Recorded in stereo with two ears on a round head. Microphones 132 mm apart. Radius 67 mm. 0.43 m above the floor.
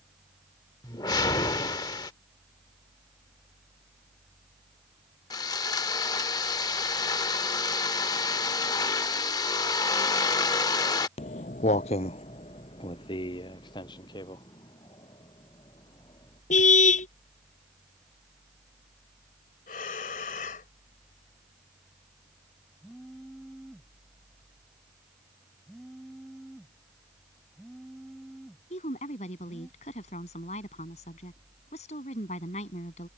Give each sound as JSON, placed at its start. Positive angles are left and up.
{"t": 0.8, "sound": "a whoosh", "side_deg": 25}
{"t": 5.3, "sound": "sawing", "side_deg": 25}
{"t": 11.2, "sound": "footsteps", "side_deg": 45}
{"t": 16.5, "sound": "a car horn", "side_deg": 55}
{"t": 19.7, "sound": "breathing", "side_deg": 60}
{"t": 22.8, "sound": "a phone buzzing", "side_deg": 0}
{"t": 28.7, "sound": "a woman speaking", "side_deg": 45}